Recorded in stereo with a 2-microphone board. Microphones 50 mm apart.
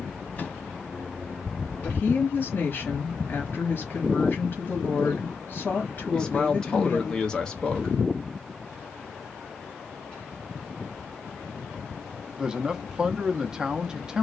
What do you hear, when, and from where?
0.4 s a microwave: 30° left (ahead or behind), 1.1 m
1.8 s a woman speaking: 40° left (ahead or behind), 1.1 m
6.1 s a man speaking: 15° left (ahead or behind), 0.7 m
12.4 s a man speaking: 15° right (ahead or behind), 0.5 m